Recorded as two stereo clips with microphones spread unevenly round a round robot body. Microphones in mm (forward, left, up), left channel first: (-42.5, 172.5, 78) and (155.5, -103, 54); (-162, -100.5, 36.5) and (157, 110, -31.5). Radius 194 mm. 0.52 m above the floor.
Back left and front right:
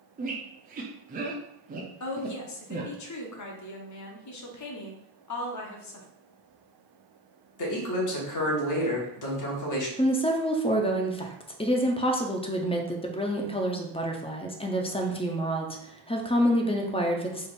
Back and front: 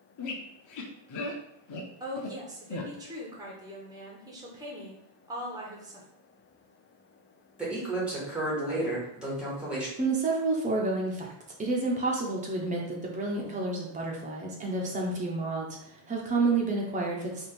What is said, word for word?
Oh yes, if it be true, cried the young man, he shall pay me all I have suffered. The eclipse occurred later than calculation. From the several foregoing facts, it is impossible to admit that the brilliant colors of butterflies, and of some few moths, have commonly been acquired for the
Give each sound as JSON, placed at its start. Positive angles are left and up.
{"t": 0.2, "sound": "a squeak", "azimuth_deg": -105, "distance_m": 0.6}
{"t": 2.0, "sound": "a woman speaking", "azimuth_deg": 105, "distance_m": 1.0}
{"t": 7.6, "sound": "a man speaking", "azimuth_deg": 110, "distance_m": 1.4}
{"t": 10.0, "sound": "a woman speaking", "azimuth_deg": 60, "distance_m": 0.7}